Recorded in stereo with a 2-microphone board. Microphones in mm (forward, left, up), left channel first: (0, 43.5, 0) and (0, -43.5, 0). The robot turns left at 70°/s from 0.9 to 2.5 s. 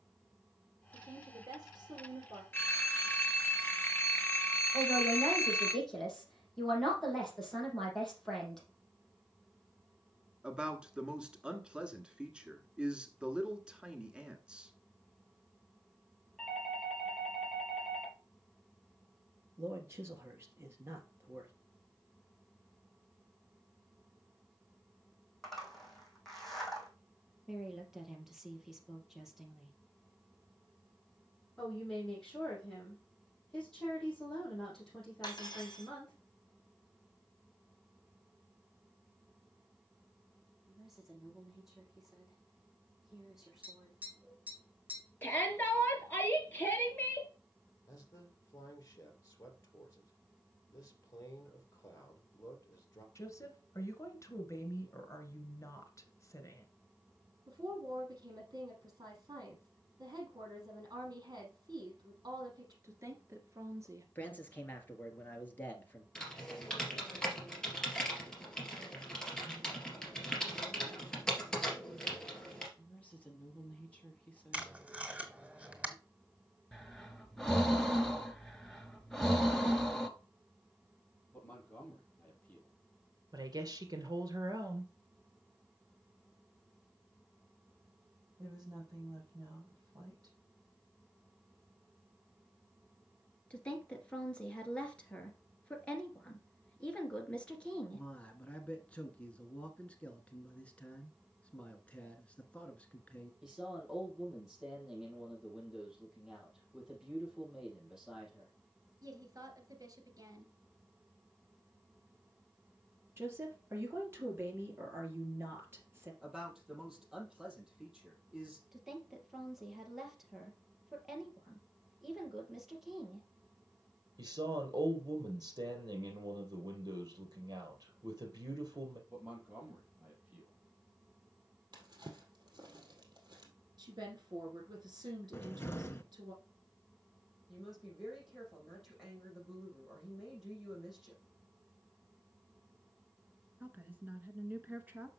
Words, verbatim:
He came to the best saloon of Barking. Although your nose is ridiculous, you are not the less the son of my best friend. About the most unpleasant feature is the little tiny ants. Lord Chislehurst is not the worst. Mary looked at him to see if he spoke jestingly. Oh, you may make sure of him. His charities alone amount to twenty thousand francs a month. Yours is a noble nature, he said. Here is your sword. Ten dollars? Are you kidding me? As the flying ship swept towards it, this plane of cloud looked as drop. Joseph, are you going to obey me or are you not sitting? Before war became a thing of precise science, the headquarters of an army head seized with all the pictures. To think that Francie... Francis came afterward when I was dead from... Yours is a noble nature, he said. But Montgomery, I appealed. But I guess she can hold her own. There was nothing left now of flight. To think that Francie had left her for anyone, even good Mister King. My, but I bet Chunky is a walking skeleton by this time, smiled Tad as the thought of his companion. He saw an old woman standing in one of the windows looking out, with a beautiful maiden beside her. Yet he thought of the bishop again. Joseph, are you going to obey me or are you not? About the most unpleasant feature is... To think that Francie had left her for anyone, even good Mister King. He saw an old woman standing in one of the windows looking out, with a beautiful... But Montgomery, I appeal. She bent forward with assumed interest to what... You must be very careful not to anger the Boolooroo, or he may do you a mischief. Alka has not had a new pair of trousers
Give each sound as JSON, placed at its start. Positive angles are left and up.
{"t": 0.9, "sound": "a woman speaking", "azimuth_deg": -20, "distance_m": 3.0}
{"t": 2.5, "sound": "a phone ringing", "side_deg": 20, "distance_m": 1.3}
{"t": 4.7, "sound": "a man speaking", "side_deg": 5, "distance_m": 4.0}
{"t": 10.4, "sound": "a man speaking", "side_deg": -10, "distance_m": 1.3}
{"t": 16.4, "sound": "a doorbell", "side_deg": 0, "distance_m": 3.5}
{"t": 19.6, "sound": "a man speaking", "side_deg": -30, "distance_m": 2.0}
{"t": 25.4, "sound": "a zipper", "side_deg": 5, "distance_m": 3.0}
{"t": 27.5, "sound": "a woman speaking", "side_deg": -5, "distance_m": 2.5}
{"t": 31.6, "sound": "a woman speaking", "side_deg": 5, "distance_m": 3.5}
{"t": 35.2, "sound": "cutlery clinking", "side_deg": 55, "distance_m": 3.0}
{"t": 40.7, "sound": "a woman speaking", "side_deg": -5, "distance_m": 5.5}
{"t": 43.6, "sound": "tapping", "side_deg": -20, "distance_m": 5.0}
{"t": 45.2, "sound": "a shout", "side_deg": 25, "distance_m": 2.5}
{"t": 47.9, "sound": "a man speaking", "side_deg": 35, "distance_m": 2.5}
{"t": 53.1, "sound": "a woman speaking", "side_deg": 35, "distance_m": 1.8}
{"t": 57.5, "sound": "a woman speaking", "side_deg": -50, "distance_m": 4.5}
{"t": 62.8, "sound": "a woman speaking", "side_deg": -35, "distance_m": 1.8}
{"t": 64.2, "sound": "a man speaking", "side_deg": 20, "distance_m": 1.9}
{"t": 66.2, "sound": "typing on a keyboard", "side_deg": 10, "distance_m": 2.5}
{"t": 72.8, "sound": "a woman speaking", "side_deg": 15, "distance_m": 2.5}
{"t": 74.5, "sound": "tape being pulled", "side_deg": -15, "distance_m": 1.2}
{"t": 76.7, "sound": "breathing", "side_deg": 0, "distance_m": 1.1}
{"t": 81.3, "sound": "a man speaking", "side_deg": 20, "distance_m": 3.5}
{"t": 83.3, "sound": "a woman speaking", "side_deg": -50, "distance_m": 1.8}
{"t": 88.4, "sound": "a woman speaking", "side_deg": -45, "distance_m": 5.0}
{"t": 93.5, "sound": "a woman speaking", "side_deg": 15, "distance_m": 2.0}
{"t": 97.9, "sound": "a man speaking", "side_deg": 15, "distance_m": 1.2}
{"t": 103.4, "sound": "a man speaking", "side_deg": -5, "distance_m": 5.0}
{"t": 109.0, "sound": "a woman speaking", "side_deg": -45, "distance_m": 2.5}
{"t": 113.2, "sound": "a woman speaking", "side_deg": -30, "distance_m": 3.0}
{"t": 116.2, "sound": "a man speaking", "side_deg": -10, "distance_m": 3.5}
{"t": 118.7, "sound": "a woman speaking", "side_deg": -5, "distance_m": 3.0}
{"t": 124.2, "sound": "a man speaking", "side_deg": -50, "distance_m": 2.5}
{"t": 129.1, "sound": "a man speaking", "side_deg": -20, "distance_m": 4.0}
{"t": 131.7, "sound": "a drawer", "side_deg": -55, "distance_m": 2.0}
{"t": 133.8, "sound": "a woman speaking", "side_deg": -55, "distance_m": 4.0}
{"t": 135.3, "sound": "a cupboard door", "side_deg": 30, "distance_m": 0.5}
{"t": 137.5, "sound": "a woman speaking", "side_deg": -5, "distance_m": 6.0}
{"t": 143.6, "sound": "a woman speaking", "side_deg": -20, "distance_m": 1.1}